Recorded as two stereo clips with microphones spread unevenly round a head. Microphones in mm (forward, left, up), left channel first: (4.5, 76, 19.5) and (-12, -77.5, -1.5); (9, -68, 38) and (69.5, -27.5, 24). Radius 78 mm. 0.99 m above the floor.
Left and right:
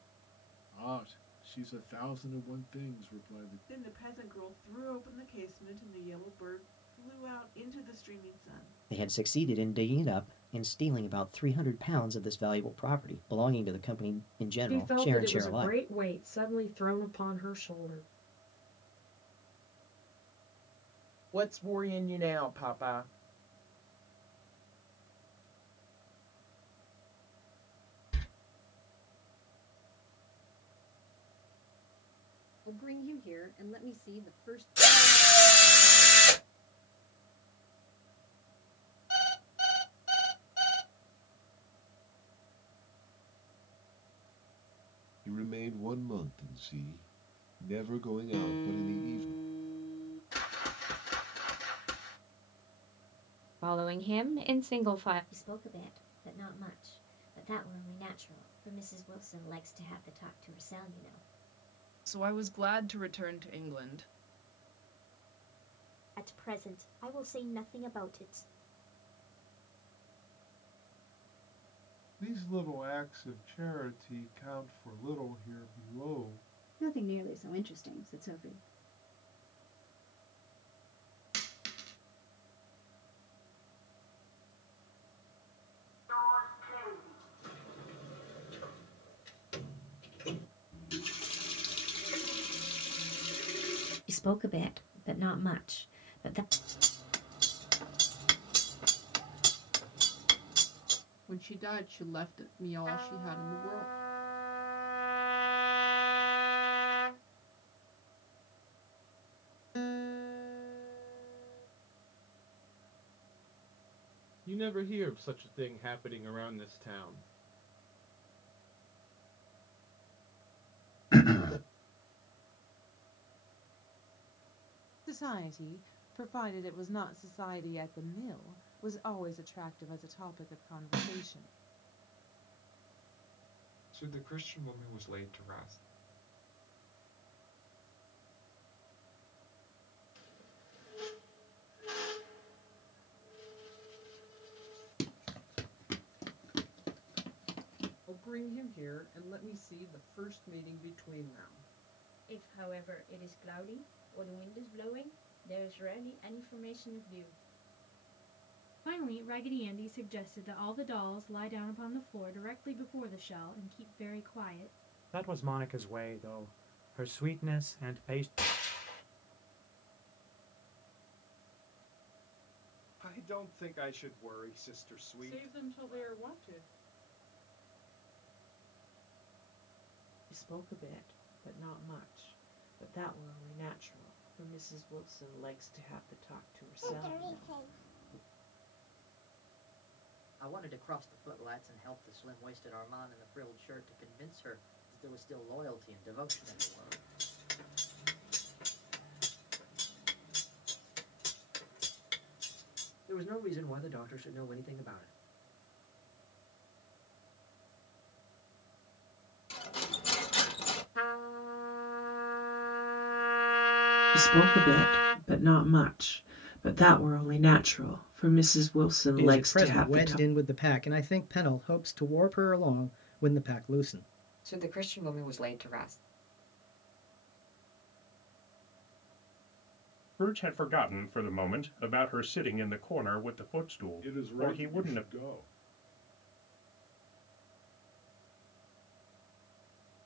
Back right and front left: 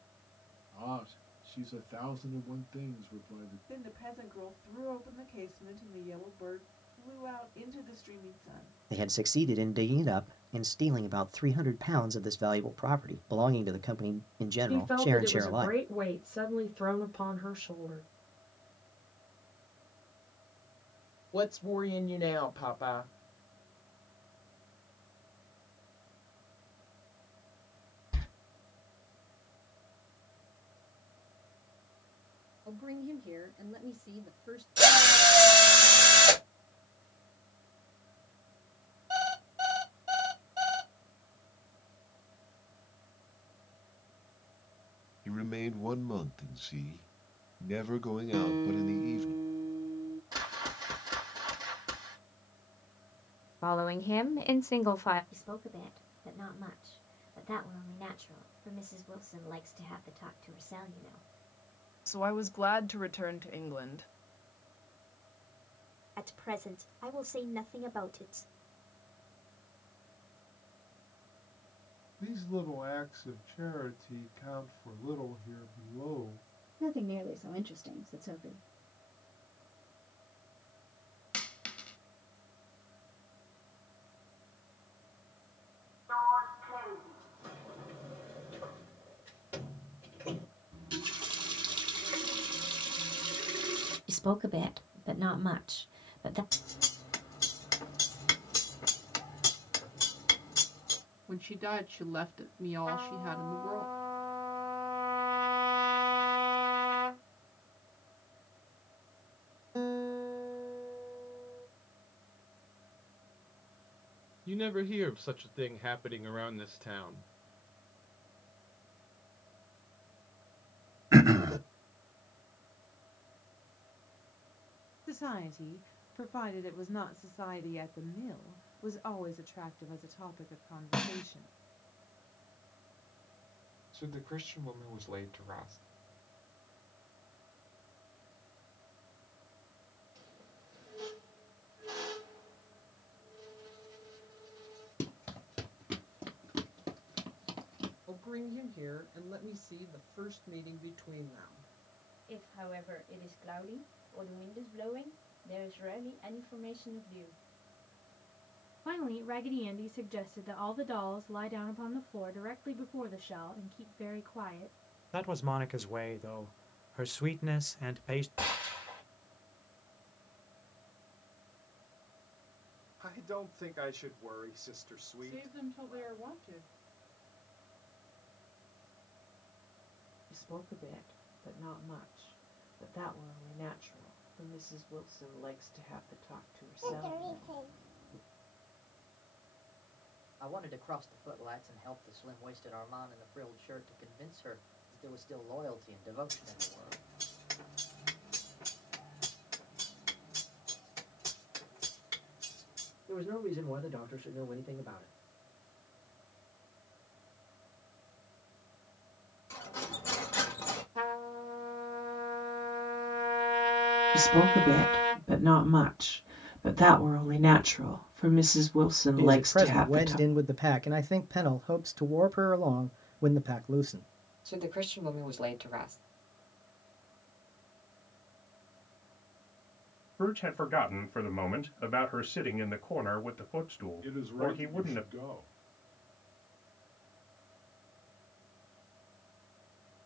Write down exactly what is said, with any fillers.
Ah, she's a thousand and one things, replied the... Then the peasant girl threw open the casement, and the yellow bird flew out into the streaming sun. They had succeeded in digging it up and stealing about three hundred pounds of this valuable property, belonging to the company in general. She felt share that it was a great weight suddenly thrown upon her shoulder. What's worrying you now, Papa? I'll bring you here and let me see the first... He remained one month in sea, never going out but in the evening. Following him in single file. He spoke a bit, but not much. But that were only natural, for Missus Wilson likes to have the talk to herself, you know. So I was glad to return to England. At present, I will say nothing about it. These little acts of charity count for little here below. Nothing nearly so interesting, said Sophie. He spoke a bit, but not much. But that... When she died, she left me all she had in the world. You never hear of such a thing happening around this town. Society, provided it was not society at the mill, was always attractive as a topic of conversation. So the Christian woman was laid to rest. I'll bring him here and let me see the first meeting between them. If, however, it is cloudy or the wind is blowing, there is rarely any formation of dew. Finally, Raggedy Andy suggested that all the dolls lie down upon the floor directly before the shell and keep very quiet. That was Monica's way, though. Her sweetness and patience... I don't think I should worry, Sister Sweet. Save them till they are wanted. He spoke a bit, but not much. But that were only natural, for Missus Wilson likes to have the talk to herself. I wanted to cross the footlights and help the slim-waisted Armand in the frilled shirt to convince her that there was still loyalty and devotion in the world. There was no reason why the doctor should know anything about it. He spoke a bit, but not much. But that were only natural, for Missus Wilson She's likes to have wedged the in with the pack, and I think Pennell hopes to warp her along when the pack loosen. So the Christian woman was laid to rest. Scrooge had forgotten for the moment about her sitting in the corner with the footstool, it is right or he wouldn't have go.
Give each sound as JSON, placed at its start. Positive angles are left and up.
{"t": 0.7, "sound": "a man speaking", "azimuth_deg": 75, "distance_m": 1.1}
{"t": 3.7, "sound": "a woman speaking", "azimuth_deg": 85, "distance_m": 2.5}
{"t": 8.9, "sound": "a man speaking", "azimuth_deg": 25, "distance_m": 0.5}
{"t": 14.7, "sound": "a woman speaking", "azimuth_deg": 115, "distance_m": 1.7}
{"t": 21.3, "sound": "a woman speaking", "azimuth_deg": -155, "distance_m": 0.8}
{"t": 28.1, "sound": "a door slam", "azimuth_deg": 95, "distance_m": 2.0}
{"t": 32.6, "sound": "a woman speaking", "azimuth_deg": 65, "distance_m": 1.4}
{"t": 34.8, "sound": "a drill", "azimuth_deg": 70, "distance_m": 2.0}
{"t": 39.1, "sound": "an alarm clock", "azimuth_deg": 85, "distance_m": 2.5}
{"t": 45.2, "sound": "a man speaking", "azimuth_deg": -50, "distance_m": 0.7}
{"t": 48.3, "sound": "a guitar", "azimuth_deg": 25, "distance_m": 0.6}
{"t": 50.3, "sound": "a whoosh", "azimuth_deg": 60, "distance_m": 1.6}
{"t": 53.6, "sound": "a woman speaking", "azimuth_deg": -105, "distance_m": 0.6}
{"t": 55.3, "sound": "a woman speaking", "azimuth_deg": 115, "distance_m": 1.8}
{"t": 62.1, "sound": "a woman speaking", "azimuth_deg": -85, "distance_m": 0.6}
{"t": 66.2, "sound": "a woman speaking", "azimuth_deg": 0, "distance_m": 0.8}
{"t": 72.2, "sound": "a man speaking", "azimuth_deg": 165, "distance_m": 1.0}
{"t": 76.8, "sound": "a woman speaking", "azimuth_deg": 65, "distance_m": 1.2}
{"t": 81.3, "sound": "a dropped coin", "azimuth_deg": -85, "distance_m": 0.6}
{"t": 86.1, "sound": "a sliding door", "azimuth_deg": 105, "distance_m": 1.8}
{"t": 90.7, "sound": "a running tap", "azimuth_deg": 25, "distance_m": 1.0}
{"t": 94.1, "sound": "a woman speaking", "azimuth_deg": 40, "distance_m": 1.0}
{"t": 96.5, "sound": "scissors", "azimuth_deg": -160, "distance_m": 0.8}
{"t": 101.3, "sound": "a woman speaking", "azimuth_deg": 20, "distance_m": 0.9}
{"t": 102.8, "sound": "a trumpet", "azimuth_deg": 105, "distance_m": 2.0}
{"t": 109.8, "sound": "a guitar", "azimuth_deg": 90, "distance_m": 0.7}
{"t": 114.5, "sound": "a man speaking", "azimuth_deg": -30, "distance_m": 0.7}
{"t": 121.1, "sound": "throat clearing", "azimuth_deg": 15, "distance_m": 0.7}
{"t": 125.1, "sound": "a woman speaking", "azimuth_deg": 155, "distance_m": 0.5}
{"t": 130.9, "sound": "a snare drum", "azimuth_deg": -70, "distance_m": 0.6}
{"t": 133.9, "sound": "a man speaking", "azimuth_deg": 75, "distance_m": 2.5}
{"t": 140.2, "sound": "a squeak", "azimuth_deg": 75, "distance_m": 0.9}
{"t": 145.0, "sound": "running footsteps", "azimuth_deg": 165, "distance_m": 1.2}
{"t": 148.1, "sound": "a woman speaking", "azimuth_deg": 10, "distance_m": 1.1}
{"t": 152.3, "sound": "a woman speaking", "azimuth_deg": 110, "distance_m": 1.8}
{"t": 158.8, "sound": "a woman speaking", "azimuth_deg": 120, "distance_m": 1.8}
{"t": 165.1, "sound": "a man speaking", "azimuth_deg": -35, "distance_m": 0.7}
{"t": 168.4, "sound": "a gunshot", "azimuth_deg": 115, "distance_m": 1.2}
{"t": 173.0, "sound": "a man speaking", "azimuth_deg": 35, "distance_m": 1.2}
{"t": 175.2, "sound": "a woman speaking", "azimuth_deg": 95, "distance_m": 1.9}
{"t": 180.3, "sound": "a woman speaking", "azimuth_deg": 130, "distance_m": 1.0}
{"t": 186.8, "sound": "a child speaking", "azimuth_deg": 75, "distance_m": 0.9}
{"t": 190.4, "sound": "a man speaking", "azimuth_deg": 70, "distance_m": 2.0}
{"t": 196.3, "sound": "scissors", "azimuth_deg": 100, "distance_m": 1.5}
{"t": 203.1, "sound": "a man speaking", "azimuth_deg": 105, "distance_m": 1.8}
{"t": 209.5, "sound": "cutlery clinking", "azimuth_deg": 140, "distance_m": 0.7}
{"t": 210.9, "sound": "a trumpet", "azimuth_deg": 80, "distance_m": 1.9}
{"t": 214.1, "sound": "a woman speaking", "azimuth_deg": 65, "distance_m": 2.0}
{"t": 219.2, "sound": "a man speaking", "azimuth_deg": 65, "distance_m": 0.6}
{"t": 224.4, "sound": "a man speaking", "azimuth_deg": 50, "distance_m": 1.6}
{"t": 230.2, "sound": "a man speaking", "azimuth_deg": 140, "distance_m": 1.1}
{"t": 234.0, "sound": "a man speaking", "azimuth_deg": 60, "distance_m": 1.6}